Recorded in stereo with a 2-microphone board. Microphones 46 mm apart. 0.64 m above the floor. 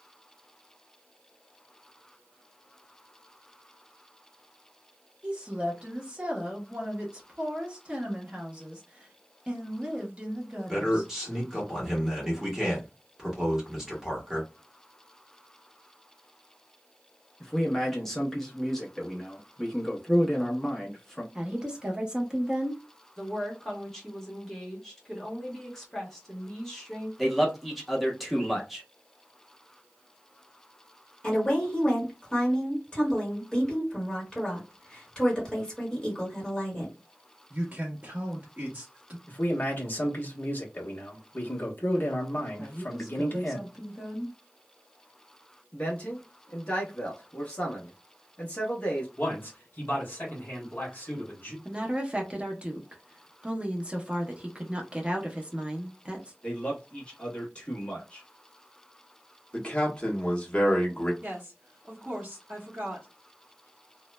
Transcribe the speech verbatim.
He slept in the cellar of one of its poorest tenement houses and lived in the gutters. Better sneak up on him then, if we can, proposed Mister Parker. If we imagine some piece of music that we know, we can go through it in our mind from... Had he discovered something then? The work on which he was engaged could only be expressed in these strange... They loved each other too much. And away he went, climbing, tumbling, leaping from rock to rock, toward the place where the eagle had alighted. You can count its... If we imagine some piece of music that we know, we can go through it in our mind from beginning to end. Then? Bentinck and Dykvelt were summoned, and several days... Once, he bought a second-hand black suit of a Jew. The matter affected our Duke, only insofar that he could not get out of his mind. That's... They loved each other too much. The captain was very great. Yes, of course, I forgot.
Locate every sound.
5.2 s a woman speaking: 20° right (ahead or behind), 0.8 m
10.7 s a man speaking: 15° right (ahead or behind), 1.0 m
17.4 s a man speaking: 5° left (ahead or behind), 0.8 m
21.4 s a woman speaking: 15° right (ahead or behind), 0.6 m
23.2 s a woman speaking: 10° left (ahead or behind), 1.0 m
27.2 s a man speaking: centre (ahead or behind), 0.7 m
31.2 s a woman speaking: 15° left (ahead or behind), 1.4 m
37.5 s a man speaking: 25° right (ahead or behind), 0.6 m
39.3 s a man speaking: 45° left (ahead or behind), 0.8 m
42.6 s a woman speaking: 5° right (ahead or behind), 0.7 m
45.7 s a man speaking: 30° left (ahead or behind), 0.8 m
49.2 s a man speaking: 45° left (ahead or behind), 1.4 m
51.6 s a woman speaking: 25° right (ahead or behind), 0.5 m
56.4 s a man speaking: 25° left (ahead or behind), 0.9 m
59.5 s a man speaking: 25° left (ahead or behind), 0.9 m
61.2 s a woman speaking: 40° right (ahead or behind), 0.8 m